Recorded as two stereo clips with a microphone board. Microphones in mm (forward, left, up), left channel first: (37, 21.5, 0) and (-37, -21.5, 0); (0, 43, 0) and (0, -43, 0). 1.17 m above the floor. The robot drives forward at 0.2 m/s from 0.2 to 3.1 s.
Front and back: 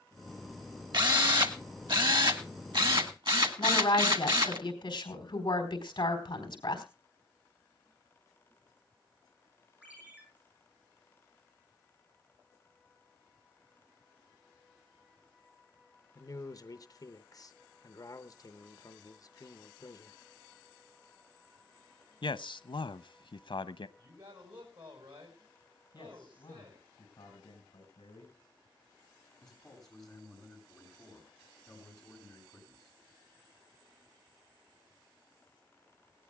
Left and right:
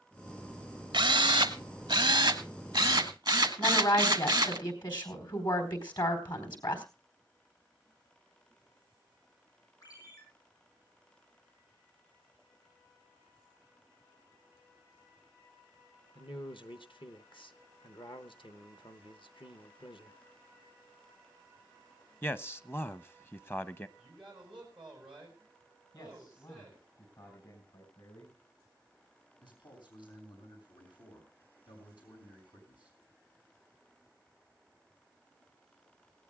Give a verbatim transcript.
None arrived yet, said the official, who wore a big star upon his breast. The news reached Felix and roused him from his dream of pleasure. Yes, love, he thought again. You got a look, all right. Yes, oh, love, he thought again quite clearly. His pulse was in one hundred forty-four, doubling ordinary quickness.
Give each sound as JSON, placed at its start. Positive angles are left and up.
{"t": 0.9, "sound": "a drill", "azimuth_deg": -120, "distance_m": 1.4}
{"t": 3.6, "sound": "a woman speaking", "azimuth_deg": 65, "distance_m": 4.0}
{"t": 9.8, "sound": "a ringtone", "azimuth_deg": 135, "distance_m": 8.0}
{"t": 16.1, "sound": "a man speaking", "azimuth_deg": 75, "distance_m": 0.9}
{"t": 22.2, "sound": "a man speaking", "azimuth_deg": 30, "distance_m": 0.6}
{"t": 24.0, "sound": "a man speaking", "azimuth_deg": -175, "distance_m": 5.0}
{"t": 25.9, "sound": "a man speaking", "azimuth_deg": 65, "distance_m": 5.0}
{"t": 29.4, "sound": "a man speaking", "azimuth_deg": 110, "distance_m": 7.0}